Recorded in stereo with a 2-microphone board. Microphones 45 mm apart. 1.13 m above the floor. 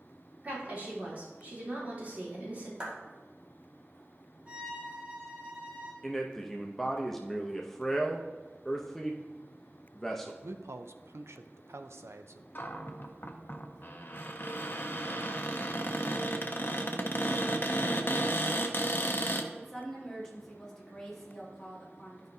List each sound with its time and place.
0.4 s a woman speaking: 35° right (ahead or behind), 3.5 m
2.8 s a clap: 25° right (ahead or behind), 1.9 m
4.5 s a violin: 25° right (ahead or behind), 2 m
6.0 s a man speaking: 10° left (ahead or behind), 0.6 m
10.4 s a man speaking: 75° right (ahead or behind), 0.5 m
12.6 s a cupboard door: 45° left (ahead or behind), 0.7 m
19.5 s a woman speaking: 10° left (ahead or behind), 2 m